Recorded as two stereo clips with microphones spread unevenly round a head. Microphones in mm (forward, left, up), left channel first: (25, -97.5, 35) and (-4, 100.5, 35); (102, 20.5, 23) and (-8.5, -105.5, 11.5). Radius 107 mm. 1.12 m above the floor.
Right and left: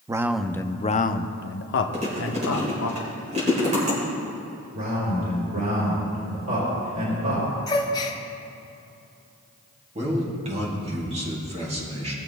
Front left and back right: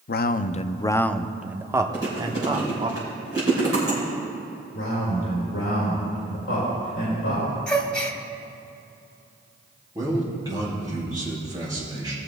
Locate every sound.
0.1 s a man speaking: 25° left, 0.6 m; by 2.9 s 75° right, 1.5 m
1.9 s chewing: 155° left, 4 m
4.7 s a man speaking: 80° left, 4 m
7.7 s a gasp: 25° right, 1.1 m
9.9 s a man speaking: 160° left, 2.5 m